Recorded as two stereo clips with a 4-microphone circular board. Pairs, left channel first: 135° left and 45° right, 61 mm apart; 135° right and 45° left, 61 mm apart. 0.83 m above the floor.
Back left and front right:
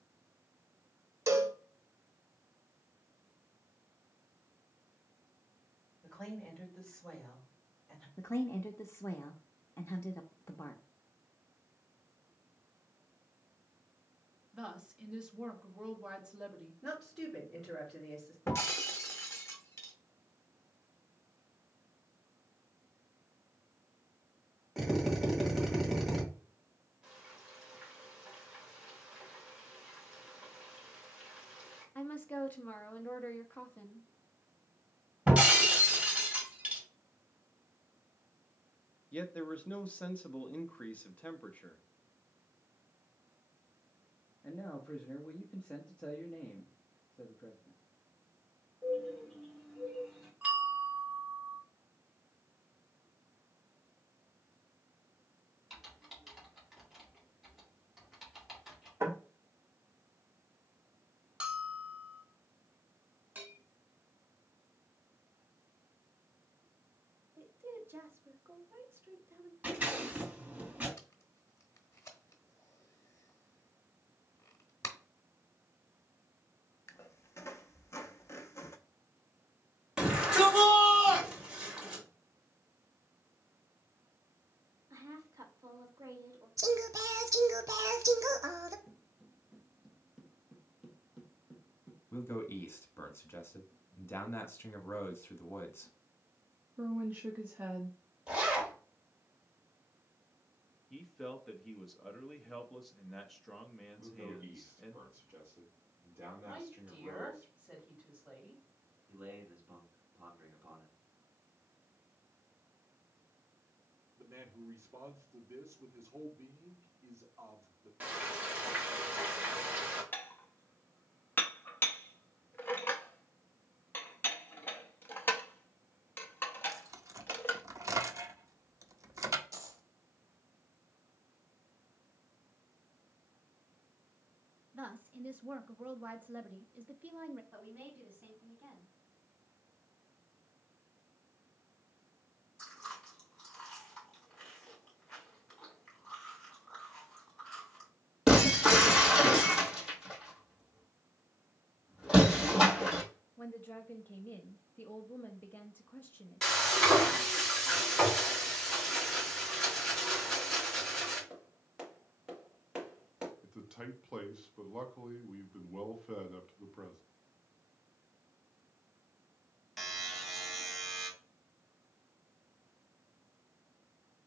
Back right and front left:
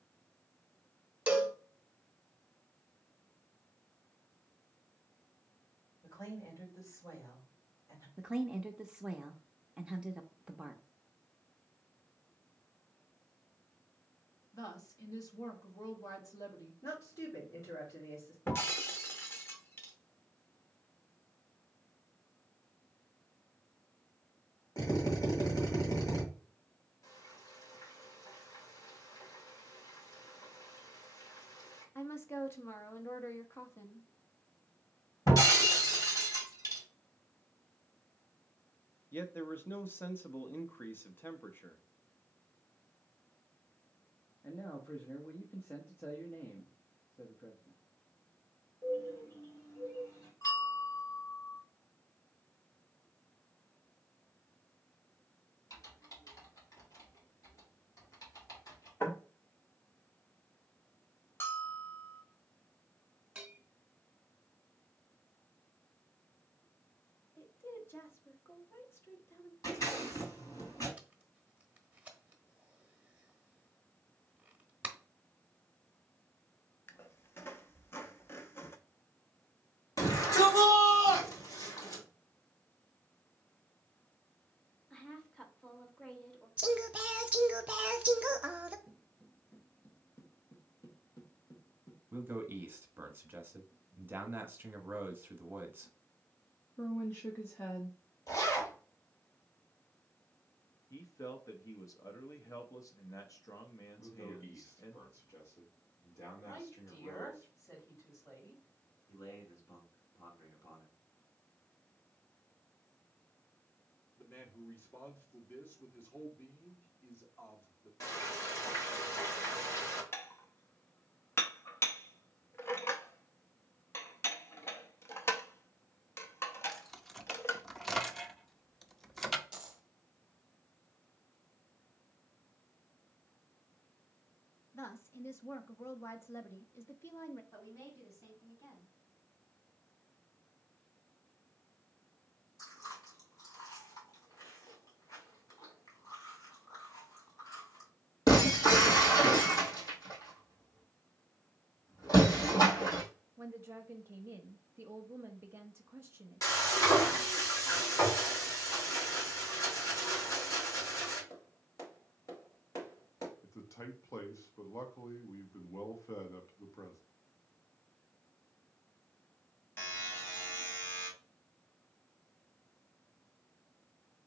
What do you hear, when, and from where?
1.3 s a cowbell: 20° right, 0.9 m
6.0 s a woman speaking: 150° right, 2.5 m
8.2 s a woman speaking: 115° left, 0.5 m
14.5 s a woman speaking: 120° right, 1.2 m
16.8 s a woman speaking: 135° right, 2.5 m
18.5 s breaking glass: 175° left, 0.9 m
24.8 s a drill: 135° right, 1.6 m
27.0 s frying: 125° right, 2.5 m
31.9 s a woman speaking: 175° right, 0.7 m
35.3 s breaking glass: 120° right, 3 m
39.1 s a man speaking: 170° right, 0.6 m
44.4 s a man speaking: 165° right, 0.8 m
48.8 s a bird: 140° right, 2 m
50.4 s a bell: 115° right, 2.5 m
55.7 s typing on a keyboard: 135° right, 1.9 m
59.0 s knocking: 85° right, 1.6 m
61.4 s a bell: 115° right, 0.7 m
63.4 s a bell: 15° right, 1.0 m
67.4 s a woman speaking: 90° right, 0.9 m
69.6 s scissors: 110° right, 3 m
71.0 s tape being pulled: 110° left, 0.8 m
76.9 s a squeak: 175° left, 0.6 m
80.0 s a shout: 125° right, 2.5 m
84.9 s a woman speaking: 60° right, 1.2 m
86.6 s singing: 25° right, 0.6 m
88.9 s footsteps: 30° left, 0.8 m; by 92.0 s 130° right, 2.5 m
92.1 s a man speaking: 95° left, 1.0 m
96.8 s a woman speaking: 95° right, 0.7 m
98.3 s a zipper: 120° right, 2.5 m
100.9 s a man speaking: 140° right, 0.7 m
104.0 s a man speaking: 115° right, 1.8 m
106.5 s a woman speaking: 115° right, 3.5 m
109.1 s a man speaking: 110° right, 1.8 m
114.2 s a man speaking: 85° right, 1.4 m
118.0 s frying: 110° right, 1.7 m
120.1 s dishes clattering: 175° right, 0.5 m
126.7 s keys jangling: 50° right, 0.5 m
129.5 s a dropped coin: 35° right, 0.9 m
134.7 s a woman speaking: 100° right, 0.7 m
137.5 s a woman speaking: 105° right, 2.5 m
142.6 s chewing: 155° right, 2.5 m
148.3 s breaking glass: 125° right, 2.5 m
153.4 s a woman speaking: 80° left, 0.6 m
156.4 s frying: 145° right, 2 m
161.3 s a clap: 120° right, 2.5 m
163.4 s a man speaking: 120° right, 0.7 m
169.8 s a buzzer: 140° right, 1.2 m